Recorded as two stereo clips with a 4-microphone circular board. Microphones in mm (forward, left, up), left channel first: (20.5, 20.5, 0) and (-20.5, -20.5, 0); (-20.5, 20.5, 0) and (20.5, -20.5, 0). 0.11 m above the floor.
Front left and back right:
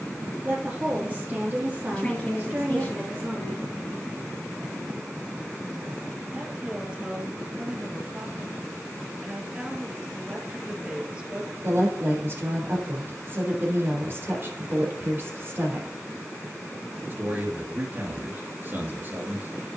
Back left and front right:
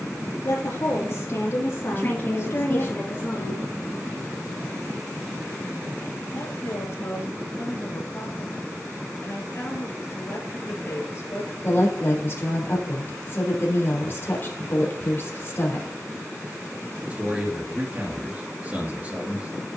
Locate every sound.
0.5 s a woman speaking: 170° left, 3.5 m
1.9 s a woman speaking: 110° left, 1.9 m
6.3 s a woman speaking: 160° left, 2 m
11.6 s a woman speaking: 175° right, 4 m
17.1 s a man speaking: 100° right, 2 m